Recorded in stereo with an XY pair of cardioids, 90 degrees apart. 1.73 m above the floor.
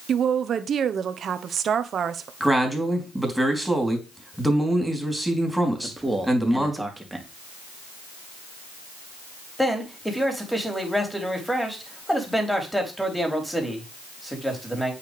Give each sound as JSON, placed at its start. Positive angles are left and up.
{"t": 0.1, "sound": "a woman speaking", "azimuth_deg": -60, "distance_m": 1.2}
{"t": 2.4, "sound": "a man speaking", "azimuth_deg": -5, "distance_m": 4.0}
{"t": 5.8, "sound": "a man speaking", "azimuth_deg": -10, "distance_m": 3.0}
{"t": 9.6, "sound": "a man speaking", "azimuth_deg": 0, "distance_m": 4.0}